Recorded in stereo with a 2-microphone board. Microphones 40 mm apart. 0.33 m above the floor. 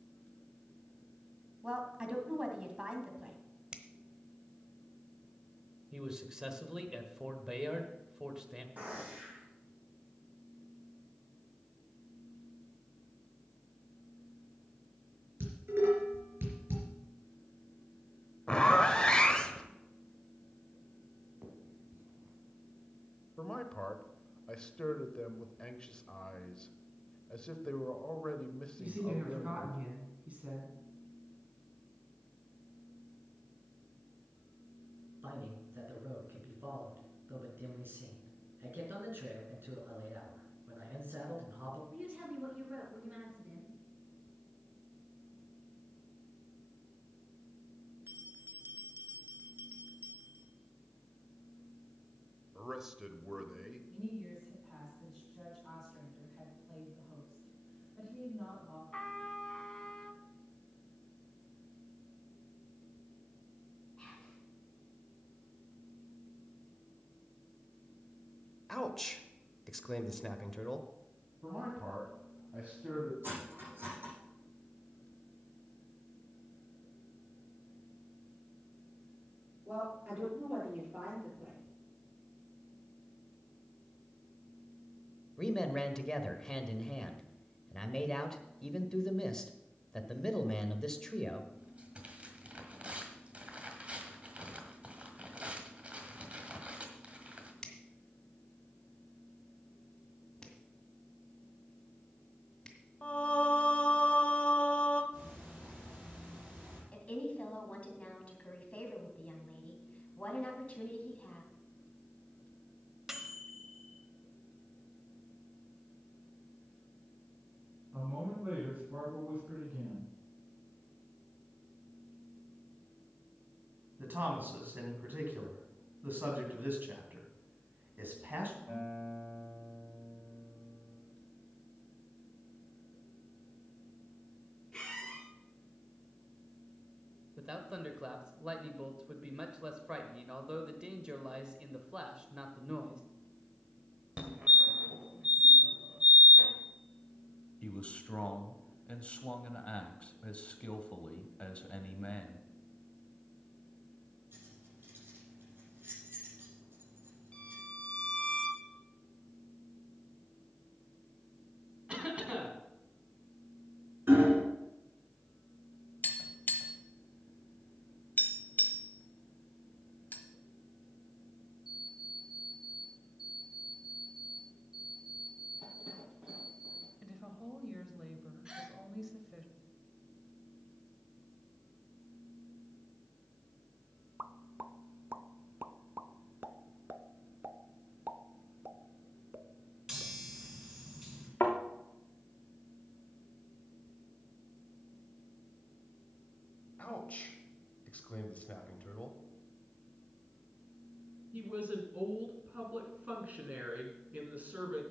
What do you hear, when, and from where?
1.6 s a woman speaking: 30° right (ahead or behind), 2 m
3.7 s a finger snap: 25° right (ahead or behind), 1.1 m
5.9 s a man speaking: 15° right (ahead or behind), 1.3 m
8.8 s a gunshot: 40° right (ahead or behind), 4.5 m
15.4 s dishes clattering: 80° right, 4 m
18.5 s a zipper: 25° left (ahead or behind), 1.1 m
21.4 s a finger snap: 65° right (ahead or behind), 2 m
23.4 s a man speaking: 20° left (ahead or behind), 1.0 m
28.8 s a woman speaking: 40° right (ahead or behind), 3 m
35.2 s a man speaking: 75° right (ahead or behind), 3.5 m
41.9 s a woman speaking: 40° right (ahead or behind), 5 m
48.1 s a bell: 75° right (ahead or behind), 1.4 m
52.5 s a man speaking: 15° right (ahead or behind), 1.1 m
53.9 s a woman speaking: 10° right (ahead or behind), 3 m
58.9 s a trumpet: 20° left (ahead or behind), 0.9 m
64.0 s whispering: 10° left (ahead or behind), 3 m
68.7 s a man speaking: 5° left (ahead or behind), 0.9 m
71.4 s a man speaking: 35° right (ahead or behind), 2.5 m
73.2 s cutlery clinking: 65° right (ahead or behind), 7 m
79.7 s a woman speaking: 40° right (ahead or behind), 6.5 m
85.4 s a man speaking: 15° left (ahead or behind), 1.3 m
91.5 s tearing paper: 35° right (ahead or behind), 1.7 m
97.6 s a finger snap: 20° left (ahead or behind), 2 m
103.0 s singing: 30° left (ahead or behind), 0.9 m
105.1 s ticking: 45° right (ahead or behind), 6 m
106.9 s a woman speaking: 30° left (ahead or behind), 3 m
113.1 s a microwave: 10° right (ahead or behind), 0.9 m
117.9 s a man speaking: 45° right (ahead or behind), 3.5 m
124.0 s a man speaking: 60° right (ahead or behind), 3 m
128.7 s a guitar: 90° right, 7 m
134.7 s a squeak: 15° left (ahead or behind), 4 m
137.4 s a man speaking: 25° right (ahead or behind), 1.1 m
144.2 s a fire alarm: 30° right (ahead or behind), 2 m
147.6 s a man speaking: 30° left (ahead or behind), 1.4 m
154.3 s keys jangling: 85° right, 7 m
157.3 s a violin: 30° left (ahead or behind), 2.0 m
161.9 s a cough: 30° right (ahead or behind), 3 m
164.1 s hammering: 70° right (ahead or behind), 2.5 m
166.0 s tapping: 50° left (ahead or behind), 1.3 m
171.7 s an alarm clock: 15° right (ahead or behind), 6 m
177.0 s a woman speaking: 5° right (ahead or behind), 1.6 m
178.4 s a gasp: 20° right (ahead or behind), 1.2 m
184.2 s a pop: 65° right (ahead or behind), 0.5 m
189.9 s a chime: 15° right (ahead or behind), 3.5 m
191.4 s a thud: 60° left (ahead or behind), 3.5 m
196.8 s a man speaking: 40° left (ahead or behind), 1.7 m
201.3 s a woman speaking: 50° right (ahead or behind), 3 m